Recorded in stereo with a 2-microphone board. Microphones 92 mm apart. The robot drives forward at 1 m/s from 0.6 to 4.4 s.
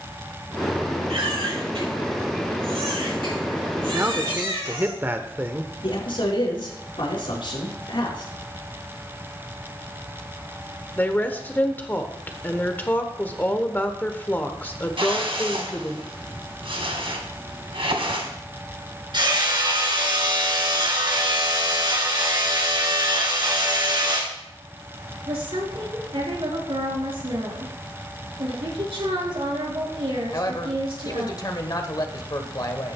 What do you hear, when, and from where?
1.1 s a baby crying: 80° right, 5.5 m; by 4.9 s 65° right (ahead or behind), 6 m
3.9 s a man speaking: 25° right (ahead or behind), 0.8 m; by 5.7 s 20° right (ahead or behind), 0.8 m
5.8 s a man speaking: 65° left (ahead or behind), 5.5 m
11.0 s a woman speaking: 20° left (ahead or behind), 1.2 m
15.0 s a whoosh: 70° right (ahead or behind), 2 m
19.1 s hammering: 55° right (ahead or behind), 2.5 m
25.3 s a woman speaking: 75° right (ahead or behind), 4.5 m
30.3 s a man speaking: 45° left (ahead or behind), 1.5 m